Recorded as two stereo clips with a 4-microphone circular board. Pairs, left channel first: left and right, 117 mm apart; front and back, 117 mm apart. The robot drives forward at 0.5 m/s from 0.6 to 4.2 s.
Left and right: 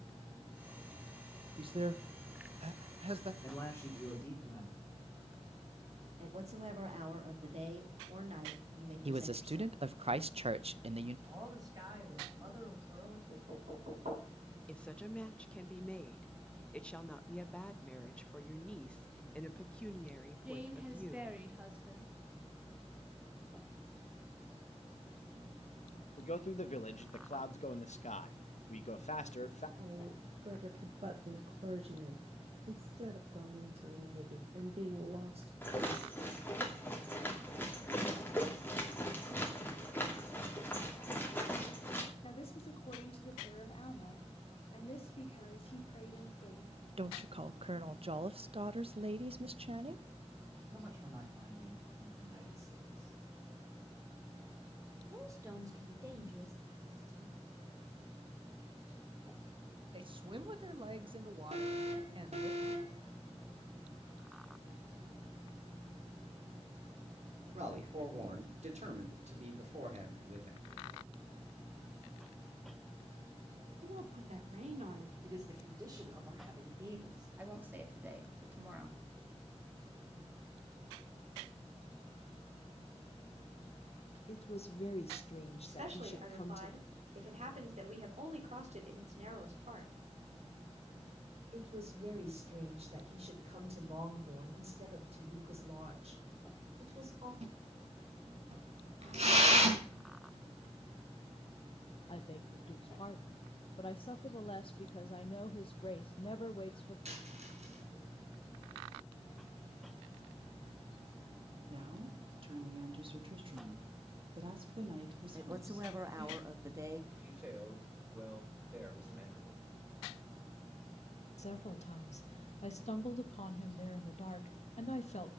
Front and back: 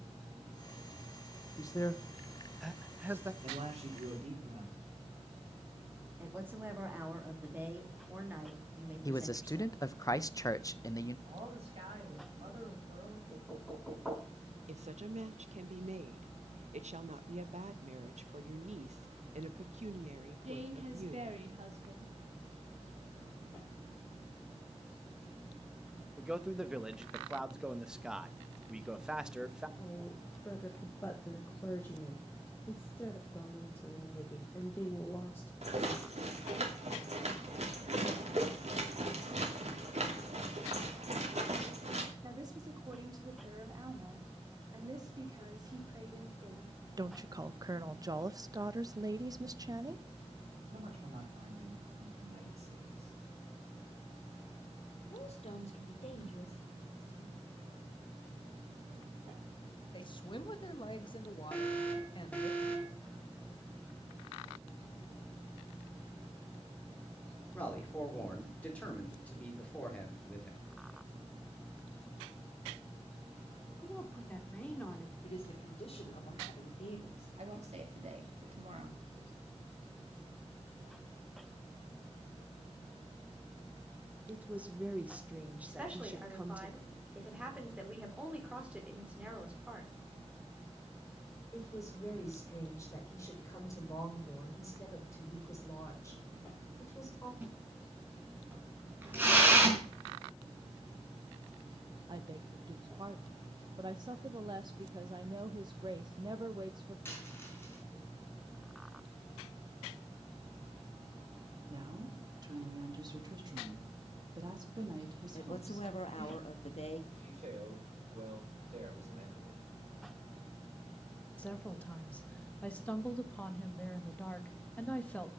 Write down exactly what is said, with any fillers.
He's there. Has that? It'll actually do a beat tonight. At whatsoever hour of the day or night. He was a student of Christ Church in the. All the sky is mother of pearl. Oh, oh, oh, oh. If such a match can be made, it shall not be a bad marriage for your niece in a pecuniary point of view. Dane has buried husband. We go through the village, the clouds go in the sky. We go faster, fa- oh, better to button a clergyman instead of going to living and being lost. Now this was according to the prayer of Alma, and this because he prayed in faith. Don't you call Colonel Jolliffe's daughters ladies, Miss Channing? How much we're not finding in Millstones can be dangerous. They swim with their legs in the water and live. Raleigh, forewarned, determined to be beforehand with him. You won't put that rain on. It is the condition of unhappy babies. I won't say it today, but tomorrow. It was very strange that you should come to... if it happens that we have only crossed it in its narrowest part. It was very strange that he should come to Longbourn instead of to Lucas Lodge. It was awful. I beg the Duke's pardon, but I suffer the less because I know his grace never waits for... Now, turning then to Sir Tristram, but ask the knight his At whatsoever hour of the day he failed, well, there was an end of it. Several times I stumbled upon him there in the dark, and I felt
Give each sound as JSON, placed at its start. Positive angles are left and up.
{"t": 1.6, "sound": "a man speaking", "azimuth_deg": -55, "distance_m": 1.0}
{"t": 3.4, "sound": "a man speaking", "azimuth_deg": 160, "distance_m": 2.5}
{"t": 6.2, "sound": "a woman speaking", "azimuth_deg": -110, "distance_m": 2.5}
{"t": 9.1, "sound": "a man speaking", "azimuth_deg": -60, "distance_m": 0.6}
{"t": 11.3, "sound": "a man speaking", "azimuth_deg": -145, "distance_m": 6.0}
{"t": 13.3, "sound": "knocking", "azimuth_deg": -90, "distance_m": 6.5}
{"t": 14.7, "sound": "a woman speaking", "azimuth_deg": 170, "distance_m": 1.0}
{"t": 20.4, "sound": "a woman speaking", "azimuth_deg": -170, "distance_m": 1.6}
{"t": 26.2, "sound": "a man speaking", "azimuth_deg": 95, "distance_m": 1.0}
{"t": 29.8, "sound": "a woman speaking", "azimuth_deg": -70, "distance_m": 1.4}
{"t": 35.6, "sound": "a rattle", "azimuth_deg": 165, "distance_m": 2.5}
{"t": 42.2, "sound": "a woman speaking", "azimuth_deg": 125, "distance_m": 3.0}
{"t": 47.0, "sound": "a woman speaking", "azimuth_deg": -125, "distance_m": 0.7}
{"t": 50.7, "sound": "a man speaking", "azimuth_deg": -155, "distance_m": 6.0}
{"t": 55.1, "sound": "a woman speaking", "azimuth_deg": -25, "distance_m": 3.5}
{"t": 59.9, "sound": "a woman speaking", "azimuth_deg": -45, "distance_m": 1.2}
{"t": 61.5, "sound": "an alarm", "azimuth_deg": -80, "distance_m": 3.0}
{"t": 67.5, "sound": "a man speaking", "azimuth_deg": -80, "distance_m": 4.0}
{"t": 73.8, "sound": "a woman speaking", "azimuth_deg": -80, "distance_m": 2.5}
{"t": 75.2, "sound": "a man speaking", "azimuth_deg": -30, "distance_m": 3.5}
{"t": 77.4, "sound": "a woman speaking", "azimuth_deg": -165, "distance_m": 3.0}
{"t": 84.3, "sound": "a woman speaking", "azimuth_deg": 105, "distance_m": 1.2}
{"t": 85.7, "sound": "a woman speaking", "azimuth_deg": -100, "distance_m": 3.5}
{"t": 91.5, "sound": "a woman speaking", "azimuth_deg": -65, "distance_m": 5.0}
{"t": 97.4, "sound": "a splash", "azimuth_deg": -110, "distance_m": 4.5}
{"t": 102.1, "sound": "a woman speaking", "azimuth_deg": 130, "distance_m": 0.7}
{"t": 107.0, "sound": "a dropped coin", "azimuth_deg": -70, "distance_m": 5.0}
{"t": 111.7, "sound": "a woman speaking", "azimuth_deg": -130, "distance_m": 2.5}
{"t": 115.3, "sound": "a woman speaking", "azimuth_deg": -25, "distance_m": 1.3}
{"t": 117.1, "sound": "a man speaking", "azimuth_deg": -160, "distance_m": 6.5}
{"t": 121.4, "sound": "a woman speaking", "azimuth_deg": 75, "distance_m": 1.7}